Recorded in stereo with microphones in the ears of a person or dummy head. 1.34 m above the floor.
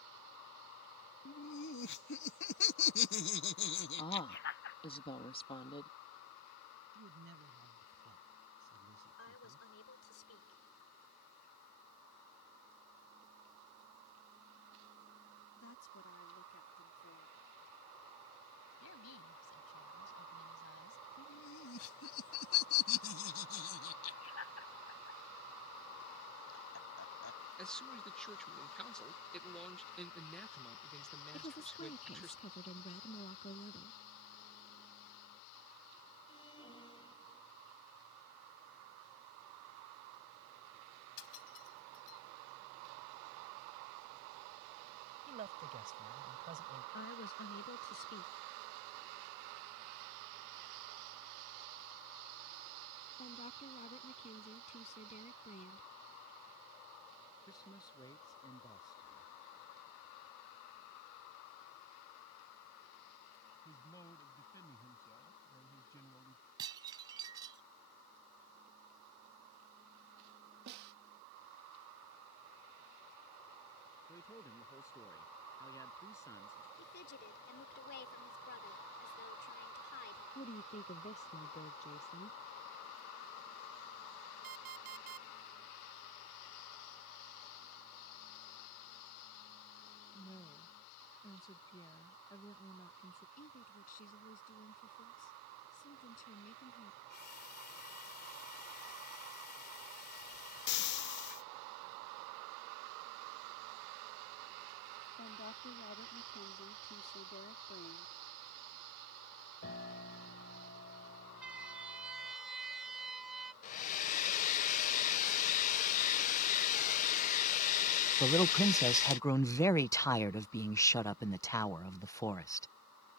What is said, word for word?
Ah, Isabel responded. You've never had fun, said Lucy. I was unable to speak. That's what I look at them for. You're mean, said Charles, opening his eyes. As soon as the church was in council, it launched an anathema against the masters who had interest covered in red Morocco leather. He left the guest room and presently I was unable to speak. From Doctor Robert Mackenzie to Sir Derek Brand. Christmas waits in Boston. His mode of defending himself and his generally... So he told him the whole story, how he had three sons. He fidgeted and looked away from his brother, as though trying to hide. What do you think of this, my good Jason? No, answered Pierre, evidently not considered. Ain't that what she's always doing for folks? Something to make them happy. From Doctor Robert Mackenzie to Sir Derek Brand. The little princess had grown very tired of being shut up in the tower of the forest.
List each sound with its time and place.
1.2 s laughter: 60° left (ahead or behind)
4.0 s a woman speaking: 25° left (ahead or behind)
7.0 s a man speaking: 60° right (ahead or behind)
9.2 s a woman speaking: 90° left
15.6 s a woman speaking: 65° left (ahead or behind)
18.8 s a woman speaking: 90° left
21.2 s laughter: 90° left
27.6 s a man speaking: 5° left (ahead or behind)
31.3 s a woman speaking: 35° left (ahead or behind)
36.3 s an alarm: 25° left (ahead or behind)
41.2 s breaking glass: 75° left (ahead or behind)
45.3 s a man speaking: 40° right (ahead or behind)
46.9 s a woman speaking: 60° left (ahead or behind)
53.2 s a woman speaking: 35° left (ahead or behind)
57.4 s a man speaking: 20° left (ahead or behind)
63.6 s a man speaking: 20° left (ahead or behind)
66.6 s dishes clattering: 25° right (ahead or behind)
70.7 s a snare drum: 60° right (ahead or behind)
74.1 s a man speaking: 15° left (ahead or behind)
76.8 s a woman speaking: 55° left (ahead or behind)
80.3 s a woman speaking: 30° left (ahead or behind)
84.4 s an alarm clock: 50° right (ahead or behind)
90.1 s a woman speaking: 20° left (ahead or behind)
93.4 s a woman speaking: 45° left (ahead or behind)
97.1 s a drill: 55° left (ahead or behind)
100.7 s frying: 55° left (ahead or behind)
105.2 s a woman speaking: 45° left (ahead or behind)
109.6 s a piano: 60° left (ahead or behind)
111.3 s a siren: 5° right (ahead or behind); by 113.5 s centre (ahead or behind)
113.6 s a hair dryer: 45° left (ahead or behind)
118.2 s a man speaking: 15° left (ahead or behind)